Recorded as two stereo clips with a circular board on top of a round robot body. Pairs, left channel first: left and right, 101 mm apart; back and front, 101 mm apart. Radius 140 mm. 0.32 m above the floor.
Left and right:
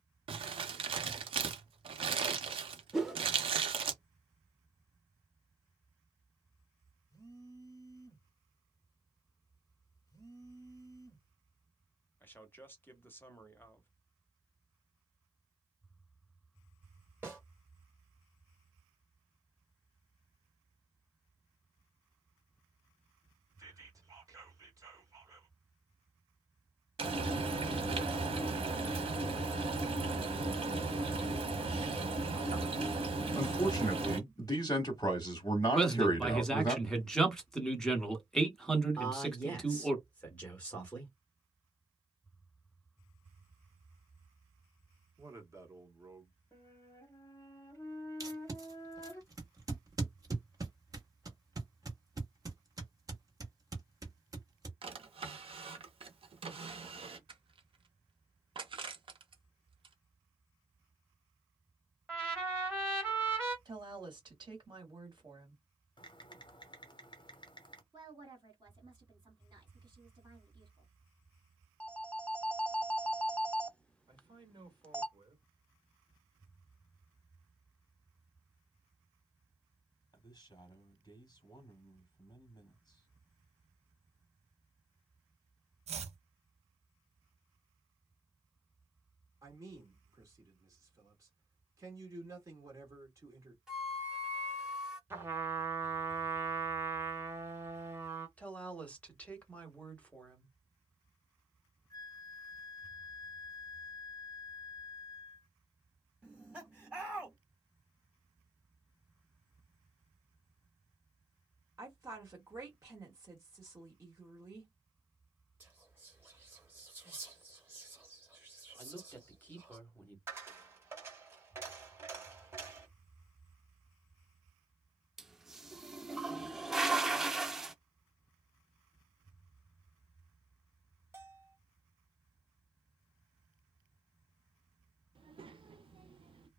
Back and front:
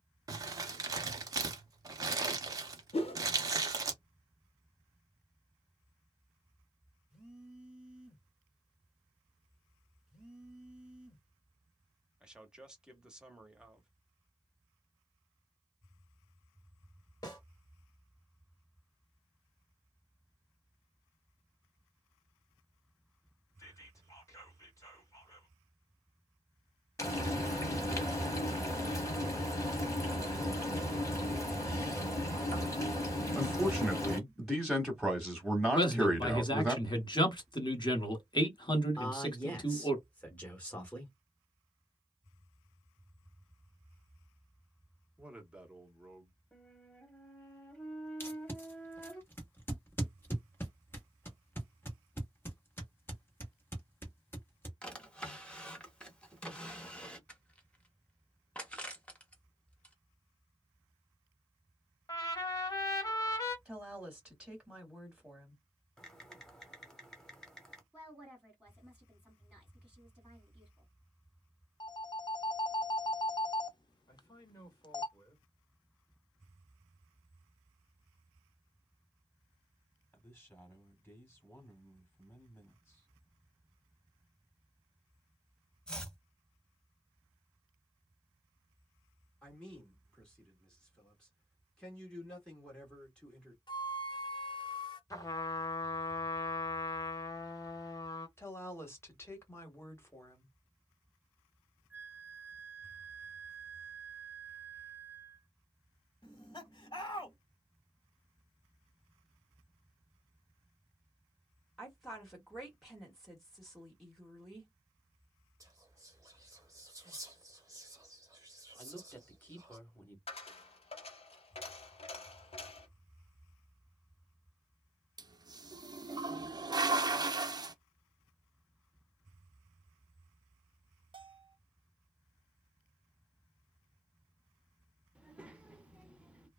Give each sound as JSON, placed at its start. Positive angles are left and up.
{"t": 0.3, "sound": "crumpling", "azimuth_deg": -55, "distance_m": 0.6}
{"t": 2.9, "sound": "a whoosh", "azimuth_deg": -175, "distance_m": 0.9}
{"t": 7.1, "sound": "a phone buzzing", "azimuth_deg": 85, "distance_m": 1.4}
{"t": 12.2, "sound": "a man speaking", "azimuth_deg": 70, "distance_m": 1.0}
{"t": 17.2, "sound": "a snare drum", "azimuth_deg": -150, "distance_m": 1.7}
{"t": 23.6, "sound": "whispering", "azimuth_deg": -135, "distance_m": 1.5}
{"t": 27.0, "sound": "frying", "azimuth_deg": -120, "distance_m": 1.3}
{"t": 33.4, "sound": "a man speaking", "azimuth_deg": 85, "distance_m": 1.1}
{"t": 35.8, "sound": "a man speaking", "azimuth_deg": 175, "distance_m": 1.4}
{"t": 39.0, "sound": "a man speaking", "azimuth_deg": 140, "distance_m": 1.2}
{"t": 45.2, "sound": "a man speaking", "azimuth_deg": -70, "distance_m": 1.0}
{"t": 46.5, "sound": "a flute", "azimuth_deg": 115, "distance_m": 1.6}
{"t": 48.2, "sound": "tape being pulled", "azimuth_deg": -120, "distance_m": 1.2}
{"t": 54.8, "sound": "a drawer", "azimuth_deg": -100, "distance_m": 1.0}
{"t": 57.3, "sound": "crushing", "azimuth_deg": -105, "distance_m": 1.0}
{"t": 62.1, "sound": "a trumpet", "azimuth_deg": -155, "distance_m": 1.9}
{"t": 63.6, "sound": "a woman speaking", "azimuth_deg": -85, "distance_m": 1.4}
{"t": 66.0, "sound": "typing on a keyboard", "azimuth_deg": 100, "distance_m": 0.9}
{"t": 67.9, "sound": "a woman speaking", "azimuth_deg": -85, "distance_m": 1.7}
{"t": 71.8, "sound": "a phone ringing", "azimuth_deg": 165, "distance_m": 0.5}
{"t": 74.1, "sound": "a man speaking", "azimuth_deg": -120, "distance_m": 1.4}
{"t": 80.1, "sound": "a man speaking", "azimuth_deg": 115, "distance_m": 1.3}
{"t": 85.9, "sound": "chopping", "azimuth_deg": -95, "distance_m": 0.7}
{"t": 89.4, "sound": "a man speaking", "azimuth_deg": -105, "distance_m": 1.4}
{"t": 93.7, "sound": "a flute", "azimuth_deg": -175, "distance_m": 1.1}
{"t": 95.1, "sound": "a trumpet", "azimuth_deg": -145, "distance_m": 1.0}
{"t": 98.4, "sound": "a woman speaking", "azimuth_deg": 155, "distance_m": 1.3}
{"t": 101.9, "sound": "a flute", "azimuth_deg": 60, "distance_m": 0.6}
{"t": 106.2, "sound": "laughter", "azimuth_deg": -160, "distance_m": 1.3}
{"t": 111.8, "sound": "a woman speaking", "azimuth_deg": -90, "distance_m": 1.5}
{"t": 115.6, "sound": "whispering", "azimuth_deg": -30, "distance_m": 1.2}
{"t": 118.8, "sound": "a woman speaking", "azimuth_deg": 140, "distance_m": 1.4}
{"t": 120.3, "sound": "a dropped coin", "azimuth_deg": -155, "distance_m": 0.8}
{"t": 125.2, "sound": "a toilet flushing", "azimuth_deg": -5, "distance_m": 0.5}
{"t": 131.1, "sound": "a bell", "azimuth_deg": -25, "distance_m": 0.9}
{"t": 135.2, "sound": "a child speaking", "azimuth_deg": -75, "distance_m": 0.7}